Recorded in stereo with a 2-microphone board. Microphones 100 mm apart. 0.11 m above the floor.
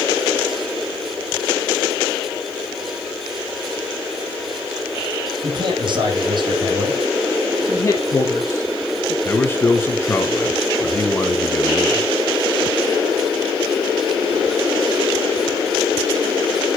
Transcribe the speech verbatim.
You can't decide to Mister Henry. He hit quarters. There were still some trout left, but he wanted to get more.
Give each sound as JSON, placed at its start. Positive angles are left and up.
{"t": 5.4, "sound": "a man speaking", "side_deg": -50, "distance_m": 5.0}
{"t": 7.7, "sound": "a woman speaking", "side_deg": 30, "distance_m": 3.0}
{"t": 9.2, "sound": "a man speaking", "side_deg": 20, "distance_m": 1.3}